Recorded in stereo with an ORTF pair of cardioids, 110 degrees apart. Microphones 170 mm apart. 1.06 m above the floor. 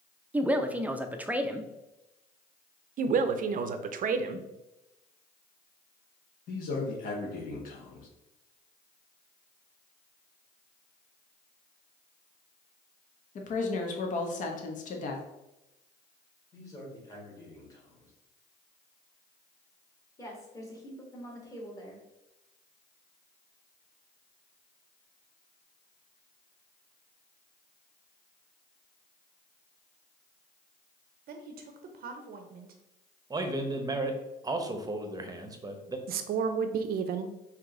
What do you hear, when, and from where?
0.3 s a woman speaking: 10° right, 0.6 m
3.0 s a woman speaking: 50° right, 0.6 m
6.5 s a man speaking: 55° left, 1.2 m
13.3 s a woman speaking: 50° left, 1.0 m
16.5 s a man speaking: 20° left, 2.5 m
20.2 s a woman speaking: 20° left, 1.9 m
31.3 s a woman speaking: 65° right, 0.7 m
33.3 s a man speaking: 20° right, 0.9 m
36.1 s a woman speaking: 65° right, 0.6 m